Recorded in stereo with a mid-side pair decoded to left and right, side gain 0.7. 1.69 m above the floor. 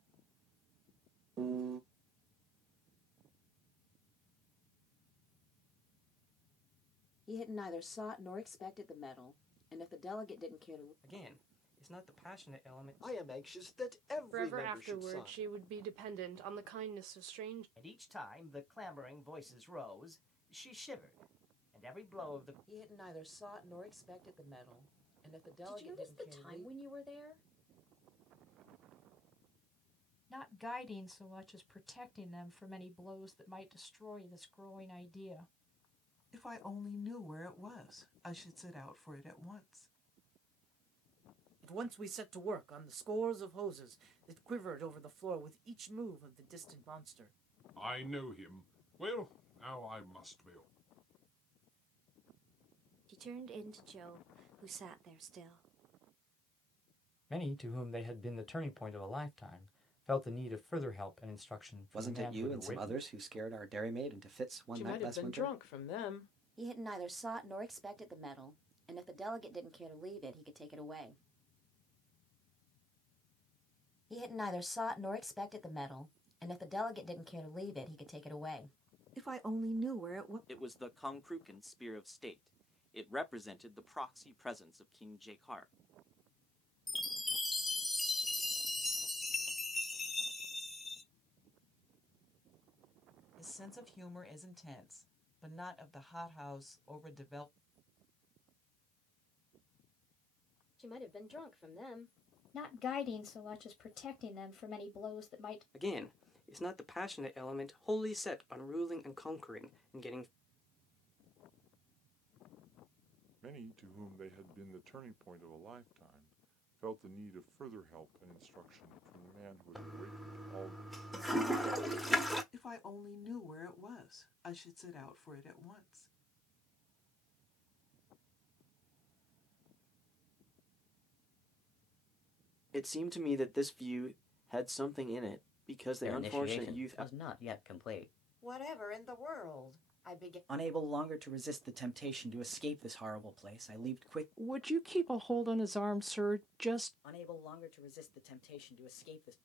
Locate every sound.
1.4 s a piano: 45° right, 0.5 m
7.3 s a woman speaking: 15° left, 0.6 m
11.0 s a man speaking: straight ahead, 0.9 m
13.0 s a man speaking: 10° left, 0.7 m
14.3 s a woman speaking: 70° right, 0.6 m
17.8 s a man speaking: straight ahead, 1.0 m
22.7 s a woman speaking: 5° right, 0.9 m
25.6 s a woman speaking: 5° left, 0.9 m
30.3 s a woman speaking: 5° left, 1.0 m
36.3 s a woman speaking: 5° left, 1.0 m
41.6 s a man speaking: 40° right, 0.6 m
47.8 s a man speaking: straight ahead, 1.0 m
53.1 s a woman speaking: 45° right, 0.5 m
57.3 s a man speaking: 10° left, 0.9 m
61.9 s a man speaking: 35° right, 0.7 m
64.8 s a woman speaking: 65° left, 0.7 m
66.6 s a woman speaking: 15° right, 0.7 m
74.1 s a woman speaking: 5° left, 1.0 m
79.2 s a woman speaking: 20° right, 0.5 m
80.5 s a man speaking: 5° left, 0.5 m
86.9 s a chime: 10° left, 0.7 m
93.4 s a woman speaking: 5° left, 1.0 m
100.8 s a woman speaking: 15° left, 0.7 m
102.5 s a woman speaking: 40° left, 0.8 m
105.7 s a man speaking: 5° left, 0.6 m
113.4 s a man speaking: 35° right, 0.5 m
119.8 s a toilet flushing: 5° right, 0.6 m
122.5 s a woman speaking: 25° left, 0.8 m
132.7 s a man speaking: straight ahead, 0.6 m
136.0 s a man speaking: 45° left, 0.7 m
138.4 s a woman speaking: 15° left, 0.8 m
140.5 s a man speaking: 25° right, 0.7 m
144.4 s a woman speaking: 5° right, 0.5 m
147.0 s a man speaking: 65° left, 0.8 m